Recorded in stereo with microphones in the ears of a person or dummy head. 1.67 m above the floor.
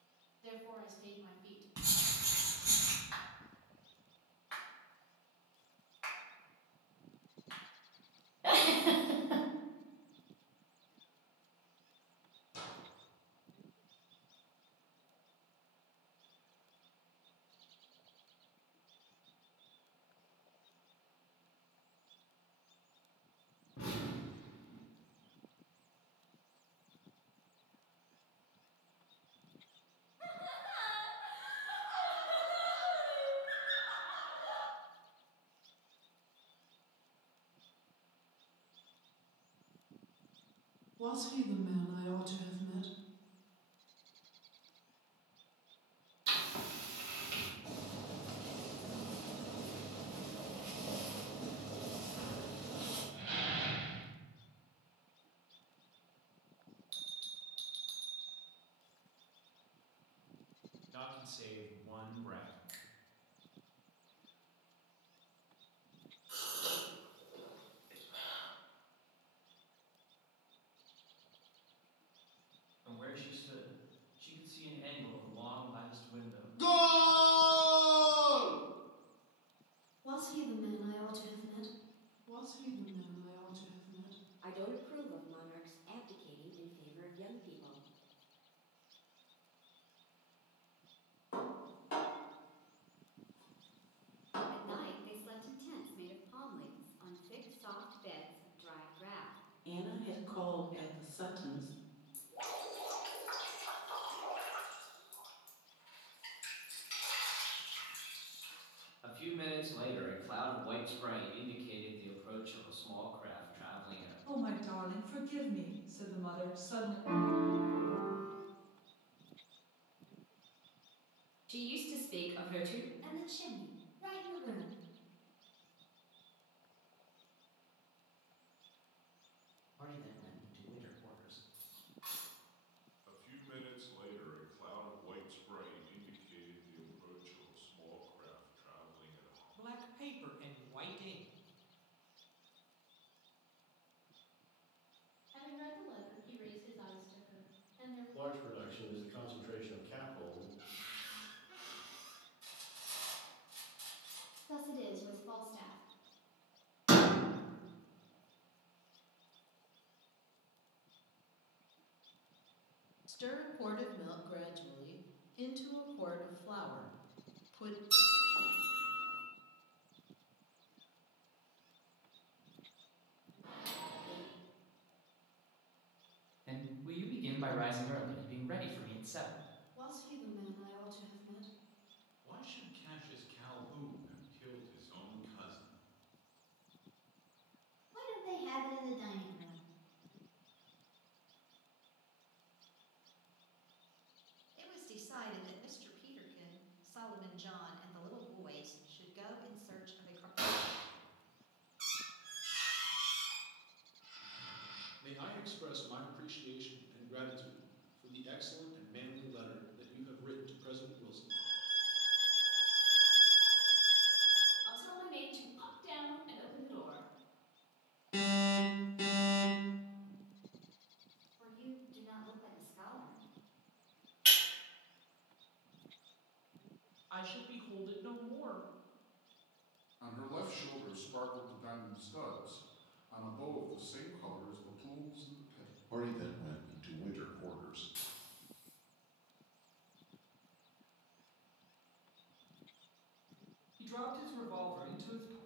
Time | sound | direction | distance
0.4 | a woman speaking | 45° right (ahead or behind) | 1.6 m
1.8 | writing | 5° right (ahead or behind) | 0.7 m
3.1 | a clap | 10° left (ahead or behind) | 0.8 m
8.4 | a giggle | centre (ahead or behind) | 0.5 m
12.5 | a gunshot | 70° left (ahead or behind) | 1.0 m
23.8 | an explosion | 85° left | 0.8 m
30.2 | laughter | 20° left (ahead or behind) | 0.6 m
41.0 | a woman speaking | 55° right (ahead or behind) | 0.6 m
46.3 | writing | 55° right (ahead or behind) | 0.8 m
47.6 | boiling | 10° left (ahead or behind) | 0.8 m
53.1 | a door slam | 65° right (ahead or behind) | 1.2 m
56.9 | a bell | 50° right (ahead or behind) | 0.6 m
60.9 | a man speaking | 70° right (ahead or behind) | 0.6 m
62.7 | a finger snap | 35° right (ahead or behind) | 0.5 m
66.3 | a gasp | 60° right (ahead or behind) | 1.1 m
72.8 | a man speaking | centre (ahead or behind) | 1.2 m
76.6 | a shout | 60° left (ahead or behind) | 0.6 m
80.0 | a woman speaking | 55° left (ahead or behind) | 1.1 m
82.3 | a woman speaking | 60° right (ahead or behind) | 0.6 m
84.4 | a woman speaking | 45° right (ahead or behind) | 0.6 m
91.3 | dishes clattering | 45° left (ahead or behind) | 1.0 m
94.5 | a woman speaking | centre (ahead or behind) | 0.6 m
99.7 | a woman speaking | 40° left (ahead or behind) | 0.8 m
102.1 | dripping | 35° left (ahead or behind) | 1.4 m
109.0 | a man speaking | centre (ahead or behind) | 1.1 m
114.2 | a woman speaking | 45° right (ahead or behind) | 1.6 m
117.0 | a piano | 25° right (ahead or behind) | 0.9 m
121.5 | a woman speaking | 50° right (ahead or behind) | 1.3 m
123.0 | a woman speaking | 40° right (ahead or behind) | 1.3 m
129.8 | a man speaking | 25° left (ahead or behind) | 1.4 m
131.5 | cutlery clinking | 30° right (ahead or behind) | 1.7 m
133.1 | a man speaking | 60° right (ahead or behind) | 0.8 m
139.6 | a man speaking | 50° right (ahead or behind) | 0.5 m
145.3 | a woman speaking | 25° left (ahead or behind) | 1.3 m
148.1 | a man speaking | 30° left (ahead or behind) | 1.1 m
150.6 | a cupboard door | 20° right (ahead or behind) | 1.3 m
152.4 | cutlery clinking | 30° right (ahead or behind) | 1.3 m
154.5 | a woman speaking | 80° left | 0.5 m
156.9 | a door slam | 50° right (ahead or behind) | 1.7 m
163.1 | a woman speaking | 70° left (ahead or behind) | 0.5 m
167.9 | a bell | 25° right (ahead or behind) | 1.8 m
173.4 | a microwave | 45° right (ahead or behind) | 0.7 m
176.5 | a man speaking | centre (ahead or behind) | 0.6 m
179.8 | a woman speaking | 70° right (ahead or behind) | 1.0 m
182.2 | a man speaking | 80° right | 1.0 m
187.9 | a woman speaking | 30° left (ahead or behind) | 1.5 m
194.6 | a woman speaking | 80° right | 0.7 m
200.4 | a gunshot | 80° right | 1.1 m
201.8 | a squeak | 45° right (ahead or behind) | 1.0 m
205.0 | a man speaking | 35° right (ahead or behind) | 0.7 m
211.3 | a violin | 80° right | 0.9 m
214.6 | a woman speaking | 70° left (ahead or behind) | 0.7 m
218.1 | an alarm | 45° left (ahead or behind) | 1.0 m
221.4 | a woman speaking | 15° left (ahead or behind) | 1.1 m
224.2 | breaking glass | 10° left (ahead or behind) | 1.6 m
227.1 | a woman speaking | 65° right (ahead or behind) | 0.7 m
230.0 | a man speaking | 45° left (ahead or behind) | 0.7 m
235.9 | a man speaking | 40° right (ahead or behind) | 0.6 m
237.9 | dishes clattering | 40° left (ahead or behind) | 1.3 m
243.8 | a man speaking | 25° right (ahead or behind) | 0.9 m